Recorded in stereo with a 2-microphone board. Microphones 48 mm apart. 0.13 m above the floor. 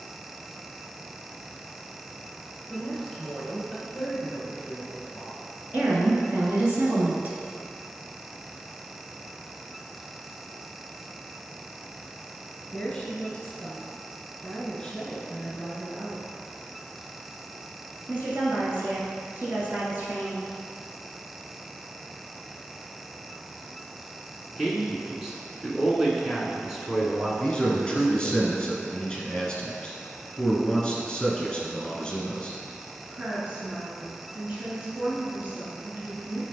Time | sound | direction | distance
2.7 | a woman speaking | centre (ahead or behind) | 1.6 m
5.7 | a woman speaking | 40° right (ahead or behind) | 1.8 m
12.7 | a woman speaking | 15° left (ahead or behind) | 1.7 m
18.1 | a woman speaking | 40° right (ahead or behind) | 2.5 m
24.5 | a man speaking | 10° right (ahead or behind) | 1.3 m
27.3 | a man speaking | 15° left (ahead or behind) | 1.8 m
33.1 | a woman speaking | 35° right (ahead or behind) | 2 m